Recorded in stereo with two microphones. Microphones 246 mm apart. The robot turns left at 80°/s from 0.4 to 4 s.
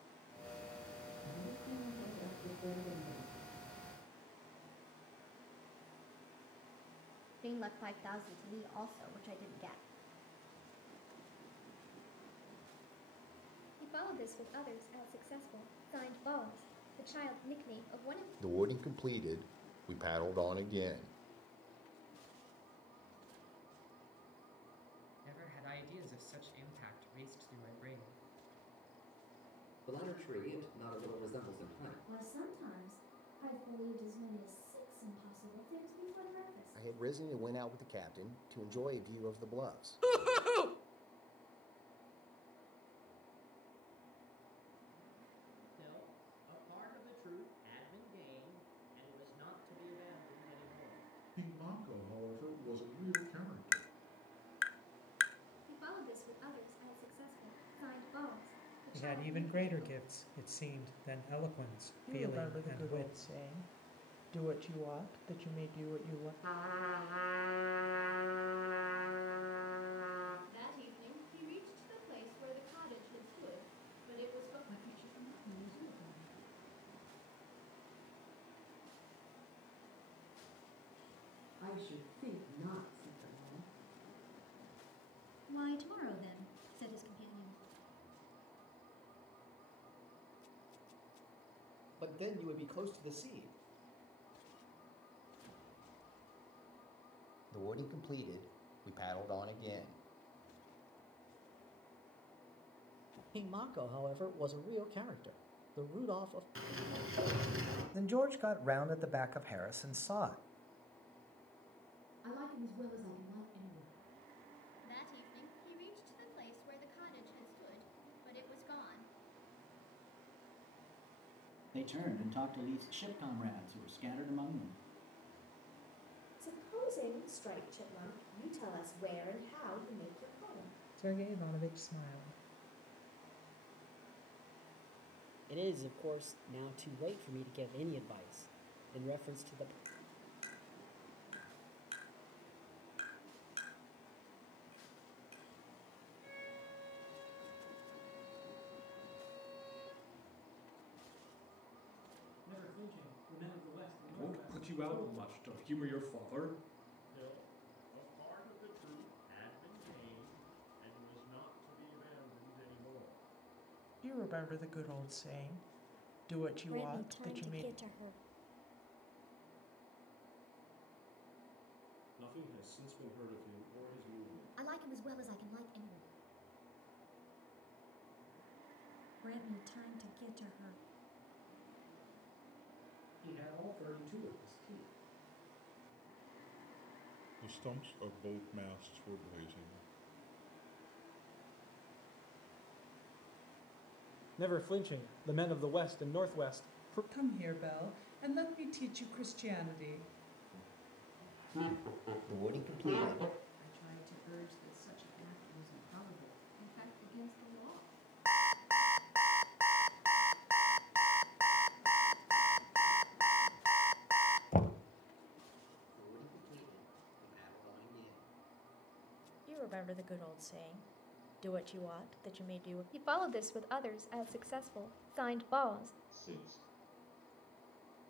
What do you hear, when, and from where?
1.2 s a woman speaking: 125° left, 9.5 m; by 3.4 s 45° right, 9.5 m
7.4 s a woman speaking: 5° right (ahead or behind), 1.9 m
13.8 s a woman speaking: 40° left (ahead or behind), 1.5 m
18.4 s a man speaking: 15° right (ahead or behind), 1.0 m
25.2 s a man speaking: 50° right (ahead or behind), 3 m
29.9 s a man speaking: 30° left (ahead or behind), 8 m
32.1 s a woman speaking: 85° right, 9.5 m
36.8 s a man speaking: 15° right (ahead or behind), 0.8 m
40.0 s laughter: 5° right (ahead or behind), 1.0 m
45.8 s a man speaking: 40° right (ahead or behind), 3.5 m
51.4 s a man speaking: 75° right (ahead or behind), 5.5 m
53.1 s tapping: 55° left (ahead or behind), 0.7 m
55.7 s a woman speaking: 80° right, 5 m
58.9 s a man speaking: 40° left (ahead or behind), 1.7 m
62.1 s a woman speaking: centre (ahead or behind), 1.4 m
66.4 s a trumpet: 75° left (ahead or behind), 4 m
70.5 s a woman speaking: 75° right (ahead or behind), 8 m
74.7 s a woman speaking: 70° left (ahead or behind), 4 m
81.6 s a woman speaking: 45° right (ahead or behind), 4 m
85.5 s a woman speaking: 65° left (ahead or behind), 3 m
92.0 s a man speaking: 25° right (ahead or behind), 1.8 m
97.5 s a man speaking: 15° left (ahead or behind), 2 m
103.3 s a man speaking: 20° right (ahead or behind), 1.4 m
106.5 s a sliding door: 60° right (ahead or behind), 3.5 m
107.9 s a man speaking: 10° right (ahead or behind), 1.4 m
112.2 s a woman speaking: 75° right (ahead or behind), 4.5 m
114.8 s a woman speaking: 45° left (ahead or behind), 2.5 m
121.7 s a man speaking: 30° right (ahead or behind), 3.5 m
126.4 s a woman speaking: 15° left (ahead or behind), 8 m
131.0 s a woman speaking: 35° left (ahead or behind), 1.3 m
135.5 s a man speaking: 30° right (ahead or behind), 0.9 m
139.8 s tapping: 25° right (ahead or behind), 4.5 m
146.2 s a violin: 45° right (ahead or behind), 7.5 m
152.5 s a man speaking: 65° right (ahead or behind), 4 m
154.1 s a man speaking: centre (ahead or behind), 6.5 m
157.1 s a man speaking: 60° left (ahead or behind), 3 m
164.0 s a woman speaking: centre (ahead or behind), 2 m
166.7 s a woman speaking: 25° right (ahead or behind), 1.0 m
172.2 s a man speaking: 80° right, 7 m
174.6 s a woman speaking: 55° right (ahead or behind), 1.8 m
179.2 s a woman speaking: 55° right (ahead or behind), 1.8 m
183.2 s a man speaking: 65° right (ahead or behind), 9 m
187.4 s a man speaking: 30° right (ahead or behind), 1.0 m
194.4 s a man speaking: 15° left (ahead or behind), 0.9 m
197.1 s a woman speaking: 40° right (ahead or behind), 2 m
200.5 s laughter: 20° right (ahead or behind), 4 m
202.3 s a man speaking: 30° right (ahead or behind), 2 m
203.6 s a woman speaking: 60° left (ahead or behind), 2.5 m
208.2 s an alarm clock: 10° right (ahead or behind), 0.6 m
214.5 s knocking: 35° left (ahead or behind), 1.0 m
215.9 s a man speaking: 70° left (ahead or behind), 6.5 m
219.5 s a woman speaking: centre (ahead or behind), 1.4 m
222.9 s a woman speaking: 5° right (ahead or behind), 1.2 m
226.1 s a man speaking: 10° right (ahead or behind), 5.5 m